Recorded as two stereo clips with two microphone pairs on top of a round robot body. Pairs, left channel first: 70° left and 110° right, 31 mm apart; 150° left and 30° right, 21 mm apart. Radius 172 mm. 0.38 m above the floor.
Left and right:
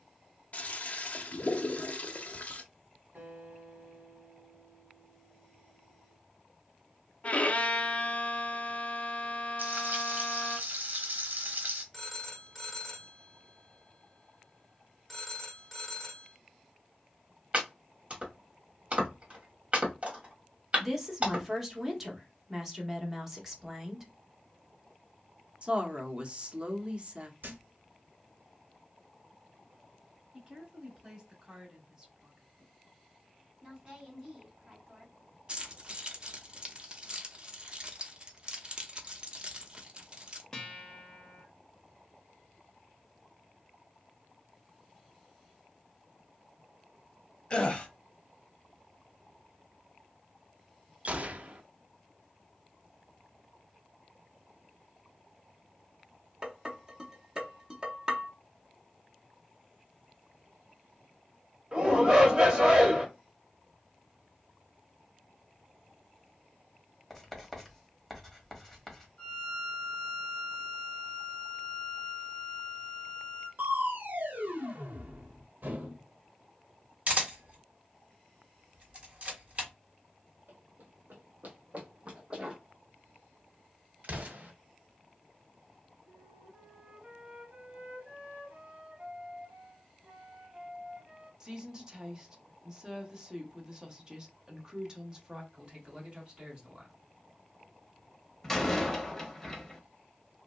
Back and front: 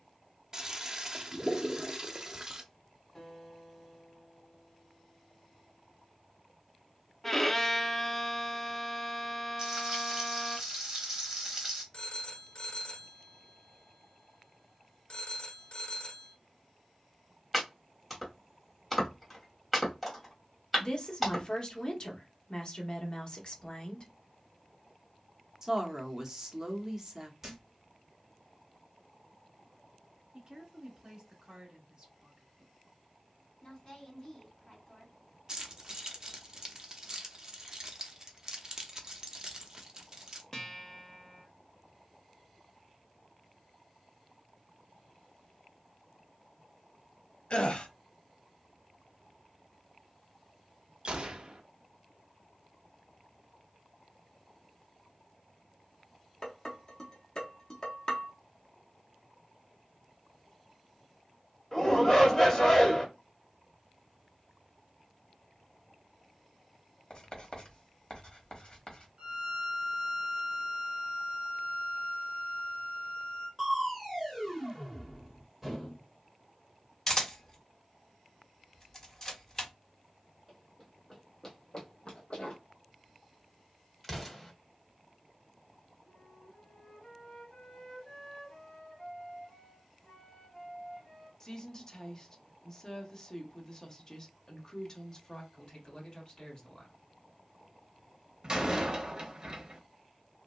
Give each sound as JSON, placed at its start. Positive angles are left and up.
{"t": 0.5, "sound": "a toilet flushing", "azimuth_deg": 25, "distance_m": 0.7}
{"t": 3.1, "sound": "a guitar", "azimuth_deg": -140, "distance_m": 1.2}
{"t": 7.2, "sound": "a violin", "azimuth_deg": 95, "distance_m": 0.6}
{"t": 9.6, "sound": "frying", "azimuth_deg": -100, "distance_m": 1.0}
{"t": 11.9, "sound": "a phone ringing", "azimuth_deg": 160, "distance_m": 1.2}
{"t": 17.5, "sound": "chopping", "azimuth_deg": -135, "distance_m": 1.7}
{"t": 20.8, "sound": "a woman speaking", "azimuth_deg": 180, "distance_m": 1.2}
{"t": 25.6, "sound": "a woman speaking", "azimuth_deg": -100, "distance_m": 1.1}
{"t": 27.4, "sound": "a thud", "azimuth_deg": -105, "distance_m": 0.9}
{"t": 30.3, "sound": "a woman speaking", "azimuth_deg": -55, "distance_m": 1.4}
{"t": 33.6, "sound": "a woman speaking", "azimuth_deg": -170, "distance_m": 2.0}
{"t": 35.5, "sound": "keys jangling", "azimuth_deg": -85, "distance_m": 1.0}
{"t": 40.5, "sound": "a guitar", "azimuth_deg": 145, "distance_m": 1.3}
{"t": 47.5, "sound": "a gasp", "azimuth_deg": 130, "distance_m": 0.9}
{"t": 51.0, "sound": "a gunshot", "azimuth_deg": -75, "distance_m": 0.6}
{"t": 56.4, "sound": "dishes clattering", "azimuth_deg": -165, "distance_m": 1.4}
{"t": 61.7, "sound": "a shout", "azimuth_deg": -155, "distance_m": 2.0}
{"t": 67.1, "sound": "writing", "azimuth_deg": 160, "distance_m": 1.7}
{"t": 69.2, "sound": "a violin", "azimuth_deg": 10, "distance_m": 0.5}
{"t": 73.6, "sound": "crushing", "azimuth_deg": -120, "distance_m": 1.1}
{"t": 77.1, "sound": "a camera shutter", "azimuth_deg": -145, "distance_m": 2.0}
{"t": 80.5, "sound": "running footsteps", "azimuth_deg": -115, "distance_m": 1.1}
{"t": 84.0, "sound": "an explosion", "azimuth_deg": -130, "distance_m": 1.4}
{"t": 86.1, "sound": "a flute", "azimuth_deg": -155, "distance_m": 1.7}
{"t": 91.4, "sound": "a woman speaking", "azimuth_deg": -165, "distance_m": 1.1}
{"t": 95.5, "sound": "a man speaking", "azimuth_deg": -170, "distance_m": 1.8}
{"t": 98.4, "sound": "a door slam", "azimuth_deg": -20, "distance_m": 1.0}